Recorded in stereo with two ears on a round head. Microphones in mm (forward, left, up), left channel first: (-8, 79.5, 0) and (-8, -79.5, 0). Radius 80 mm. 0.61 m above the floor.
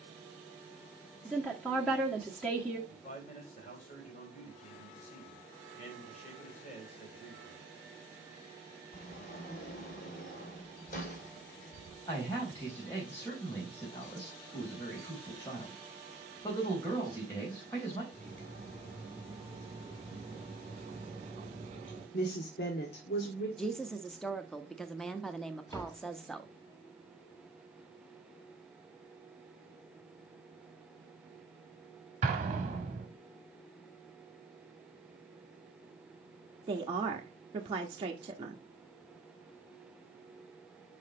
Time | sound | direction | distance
1.2 | a woman speaking | centre (ahead or behind) | 1.0 m
2.9 | a man speaking | 40° left (ahead or behind) | 3 m
8.9 | a sliding door | 50° left (ahead or behind) | 1.9 m
12.1 | a man speaking | 15° left (ahead or behind) | 3.5 m
18.1 | cutlery clinking | 30° right (ahead or behind) | 3 m
22.1 | a woman speaking | 60° left (ahead or behind) | 1.3 m
23.6 | a woman speaking | centre (ahead or behind) | 0.7 m
25.7 | tapping | 20° left (ahead or behind) | 1.4 m
32.2 | an explosion | 40° right (ahead or behind) | 1.5 m
36.7 | a woman speaking | 30° right (ahead or behind) | 0.9 m